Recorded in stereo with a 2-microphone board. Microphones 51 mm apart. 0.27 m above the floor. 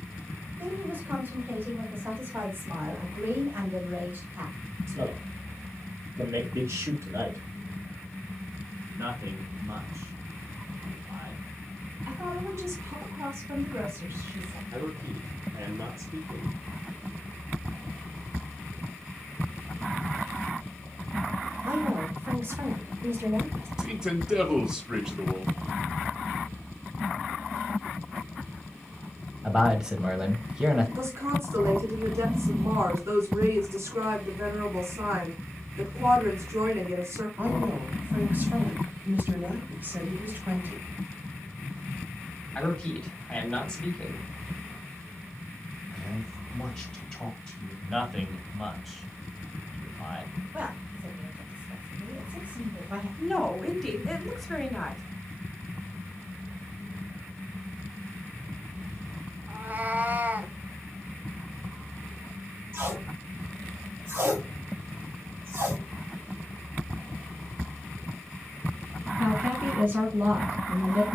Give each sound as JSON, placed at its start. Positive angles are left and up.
{"t": 0.6, "sound": "a woman speaking", "side_deg": -40, "distance_m": 1.9}
{"t": 4.9, "sound": "a man speaking", "side_deg": -60, "distance_m": 3.5}
{"t": 8.9, "sound": "a man speaking", "side_deg": -60, "distance_m": 3.0}
{"t": 12.1, "sound": "a woman speaking", "side_deg": -50, "distance_m": 4.0}
{"t": 14.7, "sound": "a man speaking", "side_deg": -70, "distance_m": 4.0}
{"t": 21.6, "sound": "a woman speaking", "side_deg": -50, "distance_m": 1.5}
{"t": 23.8, "sound": "a man speaking", "side_deg": -15, "distance_m": 0.9}
{"t": 29.4, "sound": "a man speaking", "side_deg": -15, "distance_m": 1.1}
{"t": 30.9, "sound": "a woman speaking", "side_deg": -60, "distance_m": 2.5}
{"t": 37.4, "sound": "a woman speaking", "side_deg": -40, "distance_m": 1.7}
{"t": 42.5, "sound": "a man speaking", "side_deg": 15, "distance_m": 1.9}
{"t": 45.9, "sound": "a man speaking", "side_deg": 10, "distance_m": 1.8}
{"t": 47.8, "sound": "a man speaking", "side_deg": 0, "distance_m": 1.4}
{"t": 50.5, "sound": "a woman speaking", "side_deg": -25, "distance_m": 1.2}
{"t": 53.2, "sound": "a woman speaking", "side_deg": 0, "distance_m": 1.2}
{"t": 59.5, "sound": "a cat meowing", "side_deg": -35, "distance_m": 0.5}
{"t": 62.7, "sound": "tape being pulled", "side_deg": -50, "distance_m": 4.0}
{"t": 69.2, "sound": "a woman speaking", "side_deg": -35, "distance_m": 3.5}